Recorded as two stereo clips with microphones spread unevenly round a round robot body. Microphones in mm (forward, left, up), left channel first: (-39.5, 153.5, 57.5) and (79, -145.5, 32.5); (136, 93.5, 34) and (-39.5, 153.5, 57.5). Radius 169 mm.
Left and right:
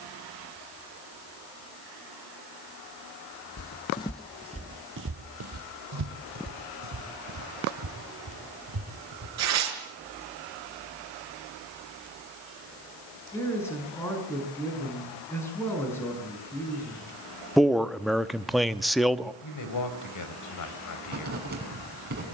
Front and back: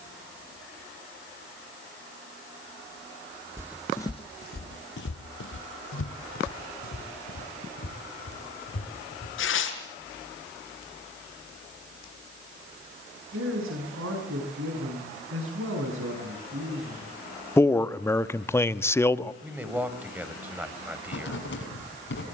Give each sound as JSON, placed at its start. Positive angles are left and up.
{"t": 3.6, "sound": "footsteps", "azimuth_deg": 100, "distance_m": 0.7}
{"t": 9.4, "sound": "tearing paper", "azimuth_deg": -30, "distance_m": 5.0}
{"t": 13.3, "sound": "a man speaking", "azimuth_deg": -165, "distance_m": 7.5}
{"t": 17.6, "sound": "a man speaking", "azimuth_deg": 10, "distance_m": 1.0}
{"t": 19.4, "sound": "a man speaking", "azimuth_deg": 80, "distance_m": 4.0}
{"t": 21.1, "sound": "writing", "azimuth_deg": -10, "distance_m": 7.0}